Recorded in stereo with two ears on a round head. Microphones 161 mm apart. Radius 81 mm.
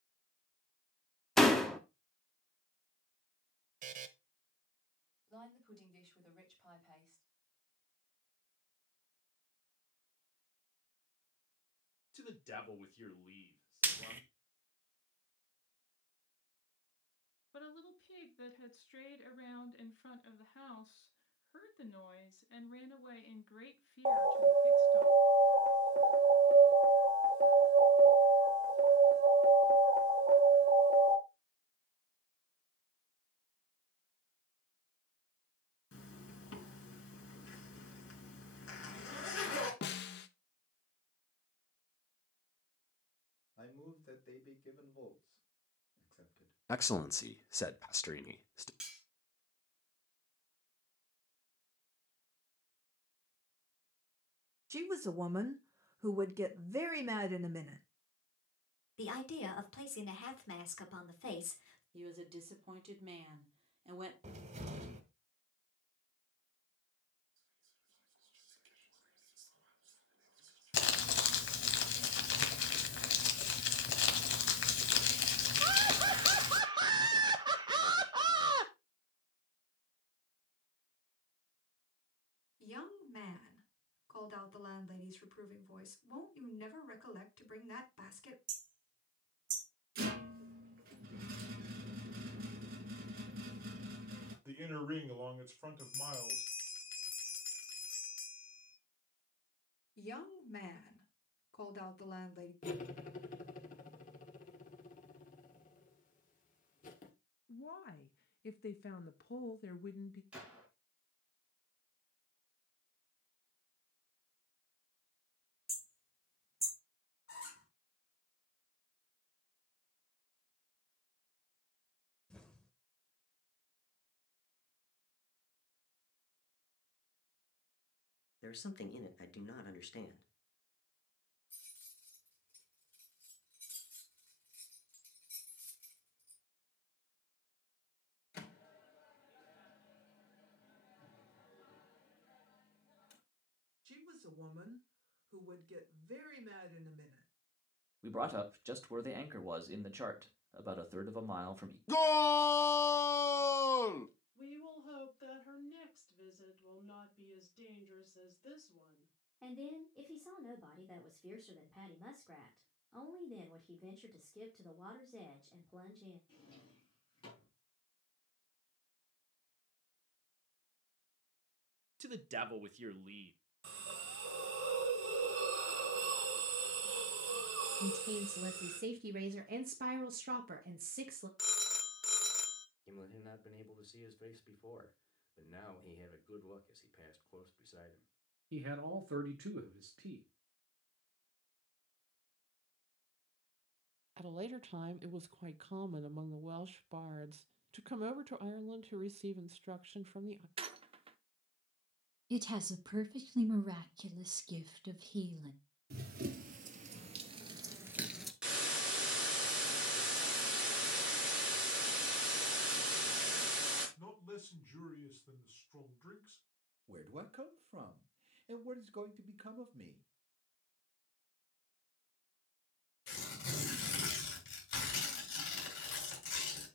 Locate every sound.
1.4 s a door slam: 5° left (ahead or behind), 1.1 m
3.8 s a buzzer: 45° right (ahead or behind), 0.9 m
5.3 s a woman speaking: 5° left (ahead or behind), 7 m
12.1 s a man speaking: 45° left (ahead or behind), 4 m
13.8 s frying: 10° right (ahead or behind), 0.9 m
17.5 s a woman speaking: 70° left (ahead or behind), 2 m
24.1 s an alarm: 40° right (ahead or behind), 2.5 m
35.9 s a zipper: 75° left (ahead or behind), 3 m
39.8 s a snare drum: 60° left (ahead or behind), 0.7 m
43.6 s a man speaking: 45° left (ahead or behind), 6 m
46.7 s a man speaking: 15° left (ahead or behind), 0.6 m
48.8 s cutlery clinking: 5° right (ahead or behind), 3.5 m
54.7 s a woman speaking: 15° right (ahead or behind), 0.9 m
59.0 s a woman speaking: 75° left (ahead or behind), 2.5 m
61.9 s a woman speaking: 30° right (ahead or behind), 2 m
64.2 s a cupboard door: 40° right (ahead or behind), 1.5 m
67.4 s whispering: 80° right, 2.5 m
70.7 s crumpling: 70° left (ahead or behind), 1.6 m
75.6 s laughter: 25° right (ahead or behind), 0.6 m
82.6 s a woman speaking: 80° left, 4 m
88.5 s hammering: 70° right (ahead or behind), 2 m
90.0 s a rattle: 50° right (ahead or behind), 3.5 m
94.5 s a man speaking: 15° right (ahead or behind), 3.5 m
95.8 s a bell: 75° left (ahead or behind), 2.5 m
100.0 s a woman speaking: 60° left (ahead or behind), 2.5 m
102.6 s cutlery clinking: 45° left (ahead or behind), 1.5 m
107.5 s a woman speaking: 55° left (ahead or behind), 0.9 m
110.3 s a gunshot: 5° right (ahead or behind), 5.5 m
115.7 s hammering: centre (ahead or behind), 5.5 m
117.3 s a squeak: 65° left (ahead or behind), 5.5 m
122.3 s an explosion: 5° left (ahead or behind), 1.0 m
128.4 s a man speaking: 60° left (ahead or behind), 1.6 m
131.5 s keys jangling: 10° left (ahead or behind), 6.5 m
138.3 s a microwave: 60° left (ahead or behind), 2.5 m
143.8 s a woman speaking: 70° right (ahead or behind), 3.5 m
148.0 s a man speaking: 15° right (ahead or behind), 1.4 m
151.9 s a shout: 15° left (ahead or behind), 0.7 m
154.3 s a woman speaking: 40° left (ahead or behind), 6 m
159.4 s a woman speaking: centre (ahead or behind), 2.5 m
166.3 s a drawer: 30° left (ahead or behind), 5.5 m
172.0 s a man speaking: 40° right (ahead or behind), 0.9 m
173.6 s a hiss: 80° right, 2.5 m
177.8 s a woman speaking: 50° right (ahead or behind), 1.0 m
181.4 s a phone ringing: centre (ahead or behind), 1.0 m
182.9 s a man speaking: 25° left (ahead or behind), 2 m
188.5 s a man speaking: 75° right (ahead or behind), 1.3 m
194.2 s a woman speaking: 35° right (ahead or behind), 0.6 m
200.6 s a squeak: 30° right (ahead or behind), 0.6 m
202.3 s a woman speaking: 25° right (ahead or behind), 0.9 m
205.9 s running footsteps: 55° right (ahead or behind), 1.7 m; by 208.3 s centre (ahead or behind), 1.1 m
208.4 s a hiss: 5° right (ahead or behind), 5 m
214.0 s a man speaking: 10° left (ahead or behind), 6.5 m
216.9 s a man speaking: 35° right (ahead or behind), 1.2 m
223.1 s tearing paper: 70° left (ahead or behind), 5 m